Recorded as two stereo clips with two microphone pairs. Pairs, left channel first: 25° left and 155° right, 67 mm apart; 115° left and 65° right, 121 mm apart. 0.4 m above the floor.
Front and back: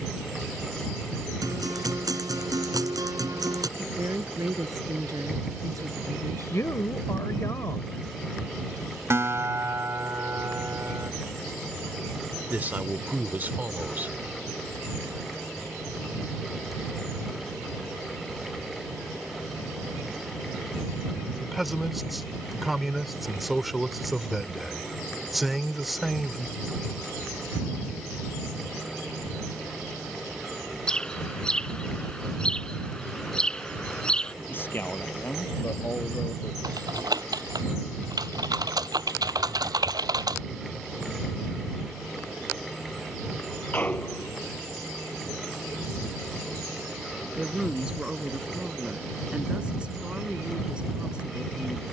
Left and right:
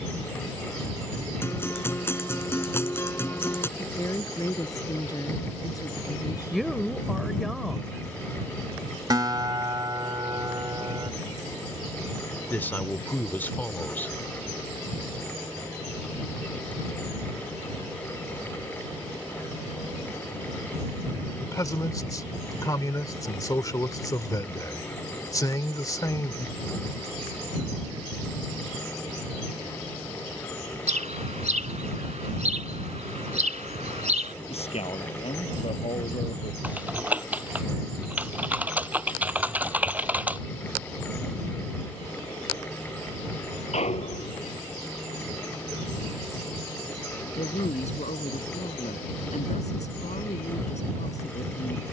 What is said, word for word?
The very greatest danger, anticipated. You are young. This I will prove as follows. The pessimists, the communists, and socialists of that day, saying the same. Scout at them, but all relative. The rooms were already foggy, and thus as far removed as possible from the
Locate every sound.
1.4 s a guitar: 175° right
3.8 s a woman speaking: 175° left
6.5 s a woman speaking: 20° left
9.1 s a guitar: 115° right
12.5 s a man speaking: 175° left
21.4 s a man speaking: 115° left
30.9 s a bird: 50° right
34.5 s a man speaking: 80° left
36.6 s typing on a keyboard: 145° right
43.7 s a clunk: 90° left
47.4 s a woman speaking: 130° left